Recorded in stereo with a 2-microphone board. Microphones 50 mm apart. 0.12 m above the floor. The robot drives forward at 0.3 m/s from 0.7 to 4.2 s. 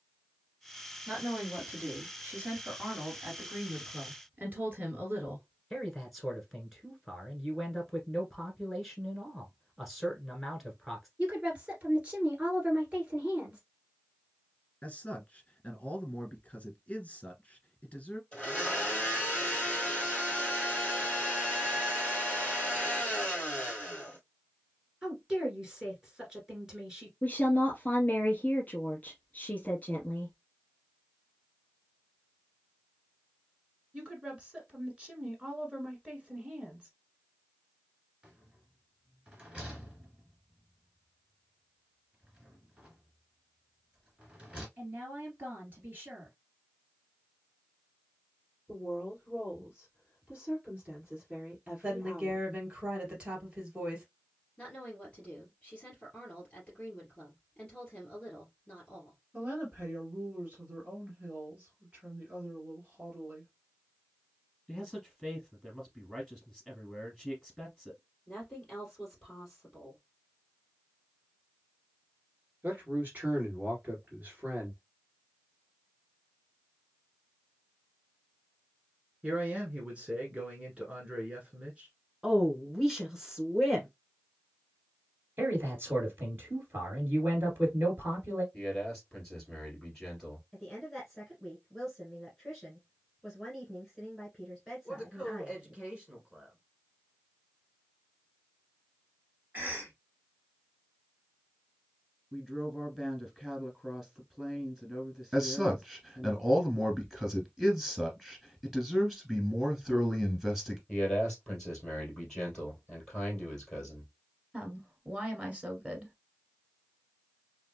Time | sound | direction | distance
1.1 | a woman speaking | 35° right (ahead or behind) | 2 m
5.7 | a man speaking | 5° left (ahead or behind) | 1.3 m
11.2 | a woman speaking | 25° right (ahead or behind) | 1.9 m
14.8 | a man speaking | 25° left (ahead or behind) | 1.4 m
18.3 | a blender | 30° left (ahead or behind) | 1.3 m
25.0 | a woman speaking | 10° right (ahead or behind) | 1.6 m
27.2 | a woman speaking | 35° left (ahead or behind) | 2 m
33.9 | a woman speaking | 20° right (ahead or behind) | 1.4 m
38.2 | a rattle | 25° right (ahead or behind) | 2.0 m
44.8 | a woman speaking | 35° right (ahead or behind) | 2 m
48.7 | a woman speaking | 20° right (ahead or behind) | 1.8 m
51.8 | a woman speaking | 20° right (ahead or behind) | 2 m
54.6 | a woman speaking | 25° left (ahead or behind) | 2.5 m
59.3 | a woman speaking | 25° right (ahead or behind) | 1.7 m
64.7 | a man speaking | 5° right (ahead or behind) | 1.1 m
68.3 | a woman speaking | 5° left (ahead or behind) | 2.5 m
72.6 | a man speaking | 35° right (ahead or behind) | 1.8 m
79.2 | a man speaking | 25° right (ahead or behind) | 1.1 m
82.2 | a woman speaking | 5° right (ahead or behind) | 1.2 m
85.4 | a man speaking | 50° right (ahead or behind) | 1.9 m
88.5 | a man speaking | 10° left (ahead or behind) | 2.5 m
90.5 | a woman speaking | 5° left (ahead or behind) | 1.4 m
94.8 | a woman speaking | 20° right (ahead or behind) | 1.4 m
99.5 | a cough | 35° right (ahead or behind) | 1.5 m
102.3 | a woman speaking | 5° right (ahead or behind) | 1.1 m
105.3 | a man speaking | 10° right (ahead or behind) | 1.1 m
110.9 | a man speaking | 15° left (ahead or behind) | 2.5 m
114.5 | a woman speaking | 25° right (ahead or behind) | 1.3 m